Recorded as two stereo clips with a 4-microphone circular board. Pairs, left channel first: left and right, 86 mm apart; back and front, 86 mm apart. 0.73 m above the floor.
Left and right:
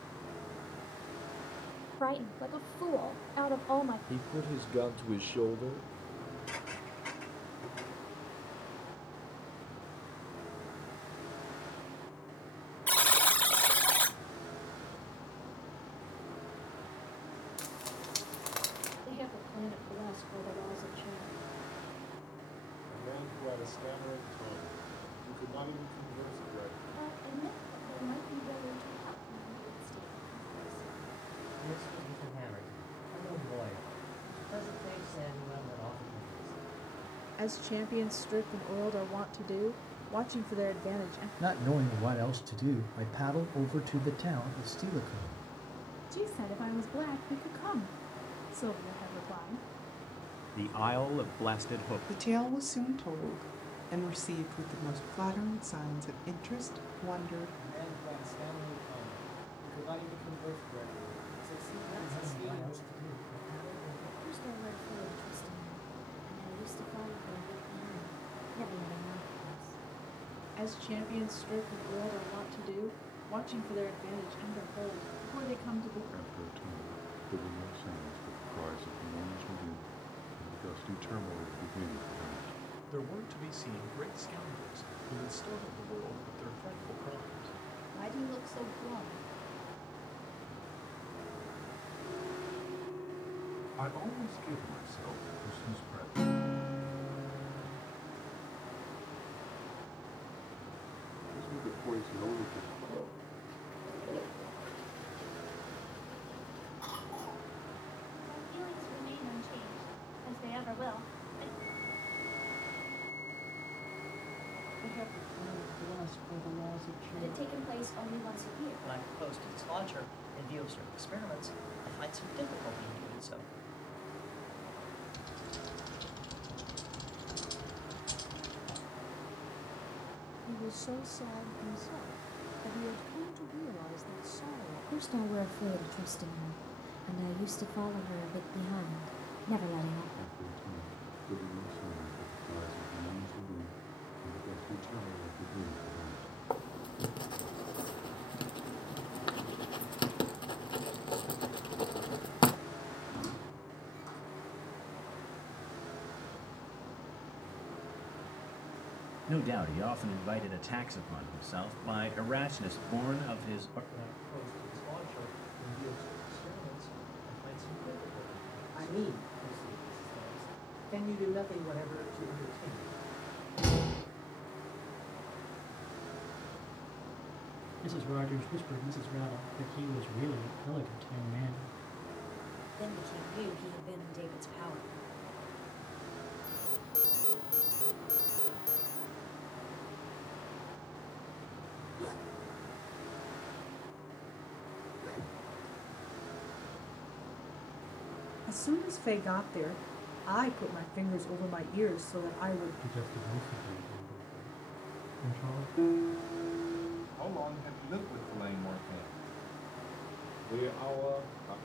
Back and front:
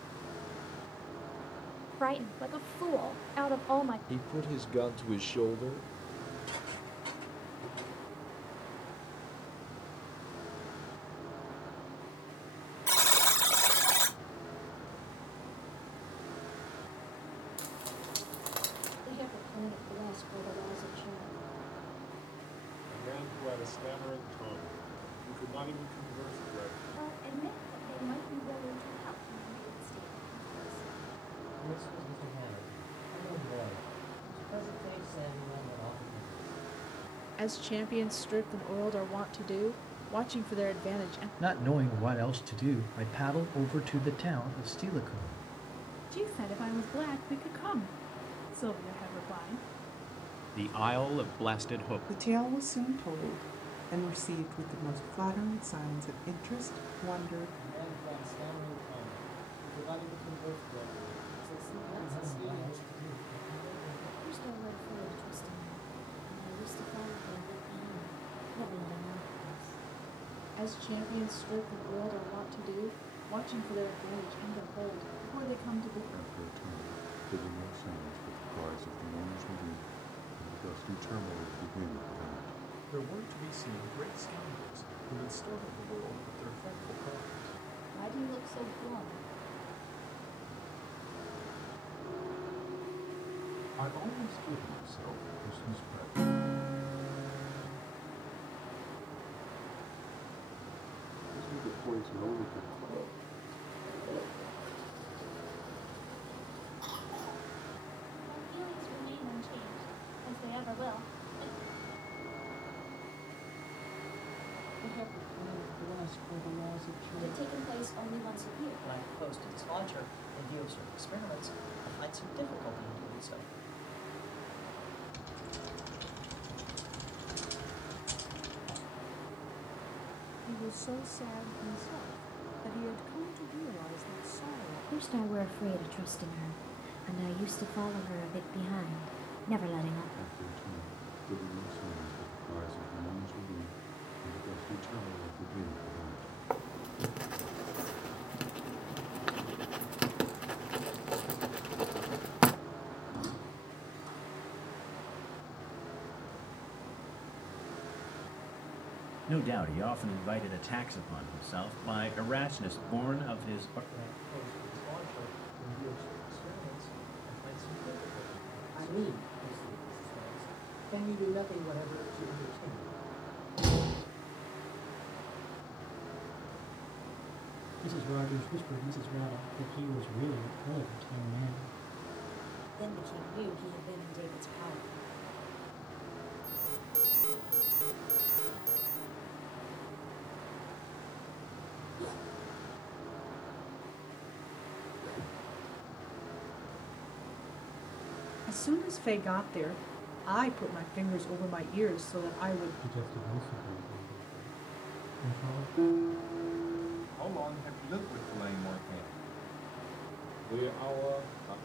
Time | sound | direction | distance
2.0 | a woman speaking | 95° left | 0.8 m
4.1 | a man speaking | 110° right | 0.6 m
6.1 | dishes clattering | 10° left | 6 m
12.9 | a buzzer | 145° left | 0.7 m
17.6 | frying | 5° left | 2.0 m
19.1 | a woman speaking | 15° left | 3 m
22.9 | a man speaking | 95° left | 1.9 m
26.9 | a woman speaking | 120° left | 2 m
31.6 | a man speaking | 5° left | 3 m
37.4 | a woman speaking | 90° right | 0.5 m
41.4 | a man speaking | 75° right | 0.7 m
46.1 | a woman speaking | 110° left | 0.9 m
50.5 | a man speaking | 95° left | 0.5 m
52.1 | a woman speaking | 5° right | 0.8 m
57.6 | a man speaking | straight ahead | 3.5 m
61.9 | a man speaking | 10° left | 4 m
64.2 | a woman speaking | 15° right | 2.5 m
70.6 | a woman speaking | 15° right | 1.9 m
76.1 | a man speaking | 20° right | 0.5 m
82.9 | a man speaking | 20° right | 1.2 m
87.9 | a woman speaking | straight behind | 1.0 m
92.0 | a ringtone | 15° left | 4 m
93.8 | a man speaking | 5° left | 5 m
96.2 | a guitar | 25° left | 0.6 m
101.3 | a man speaking | 10° left | 6 m
102.7 | a toilet flushing | 15° right | 0.9 m
106.8 | a cough | 20° left | 4.5 m
108.3 | a woman speaking | 15° left | 3 m
111.6 | a flute | 25° left | 3.5 m
114.8 | a woman speaking | 10° left | 6 m
117.2 | a woman speaking | 15° left | 4 m
118.8 | a man speaking | 170° left | 1.3 m
125.1 | typing on a keyboard | 60° left | 2 m
130.5 | a woman speaking | 125° left | 0.9 m
134.9 | a woman speaking | 110° left | 0.9 m
140.2 | a man speaking | 90° left | 1.8 m
146.5 | writing | 75° left | 0.6 m
153.1 | a squeak | 40° left | 2.5 m
159.3 | a man speaking | 130° right | 0.7 m
163.9 | a man speaking | 40° left | 2.5 m
168.8 | a man speaking | 15° left | 3 m
173.6 | a door slam | 20° left | 2.5 m
177.8 | a man speaking | straight ahead | 3.5 m
182.8 | a woman speaking | straight ahead | 2 m
186.4 | an alarm | 50° left | 0.6 m
191.6 | a zipper | 10° right | 4.5 m
198.5 | a woman speaking | 105° left | 1.2 m
202.8 | a man speaking | 5° left | 5.5 m
205.8 | a piano | 35° left | 0.9 m
207.2 | a man speaking | 130° left | 1.6 m
210.4 | a man speaking | 30° left | 2.5 m